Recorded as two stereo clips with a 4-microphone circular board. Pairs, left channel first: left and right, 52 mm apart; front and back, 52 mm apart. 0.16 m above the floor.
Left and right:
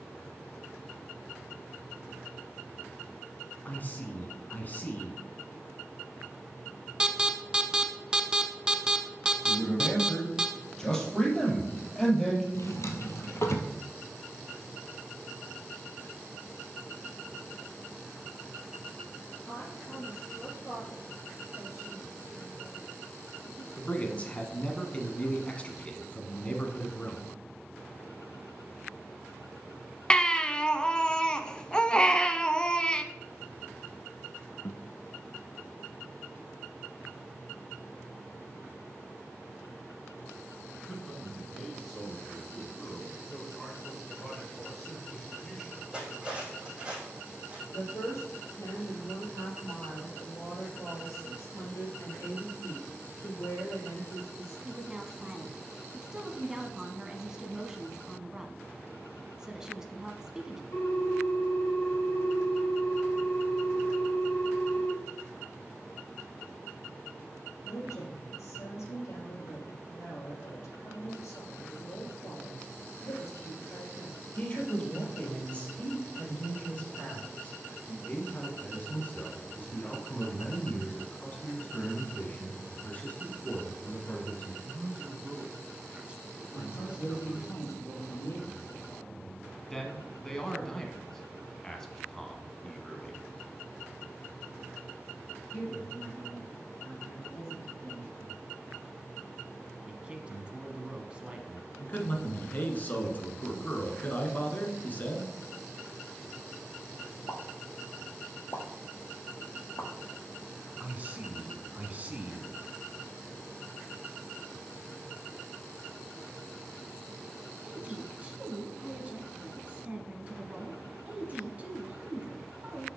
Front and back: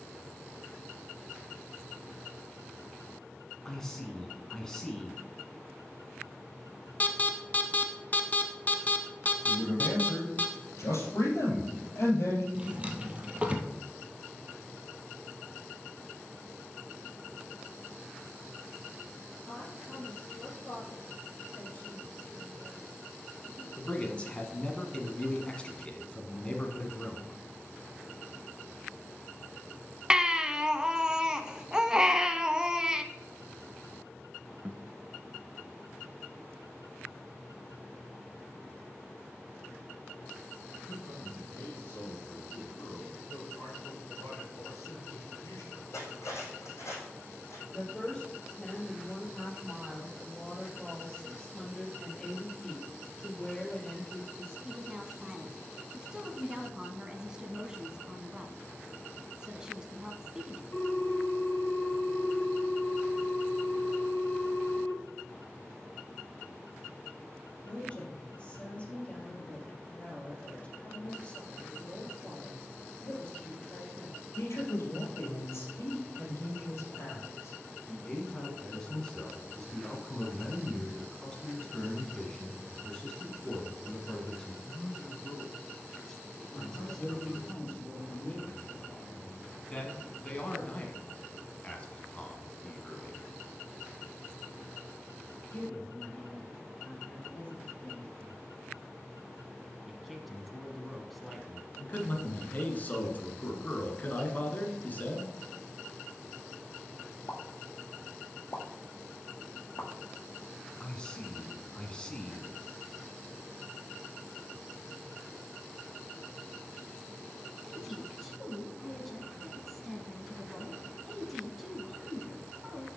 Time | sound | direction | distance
3.6 | a man speaking | 70° left | 1.5 m
7.0 | an alarm | 25° right | 1.1 m
9.5 | a man speaking | 10° left | 3.5 m
12.5 | a drawer | 115° left | 1.1 m
19.5 | a woman speaking | 60° left | 4 m
23.8 | a man speaking | 50° left | 1.5 m
30.1 | a baby crying | 130° left | 0.6 m
34.6 | a guitar | 110° left | 0.7 m
40.7 | a man speaking | 10° left | 2 m
43.3 | a man speaking | 5° left | 3.5 m
45.9 | cutlery clinking | 20° right | 3.5 m
47.7 | a woman speaking | 80° left | 3.5 m
54.6 | a woman speaking | 145° right | 1.0 m
60.7 | a ringtone | 45° left | 4 m
67.6 | a woman speaking | 65° left | 3.5 m
74.3 | a woman speaking | 25° left | 3.5 m
77.9 | a man speaking | 70° left | 1.9 m
84.6 | a man speaking | 65° right | 1.0 m
86.5 | a man speaking | 60° left | 4.5 m
89.7 | a man speaking | 20° left | 1.5 m
95.5 | a man speaking | 50° left | 4.5 m
99.9 | a man speaking | 95° right | 1.0 m
101.8 | a man speaking | 45° left | 1.8 m
107.3 | a pop | 45° left | 2 m
110.8 | a man speaking | 60° right | 1.4 m
117.6 | a woman speaking | 90° right | 1.3 m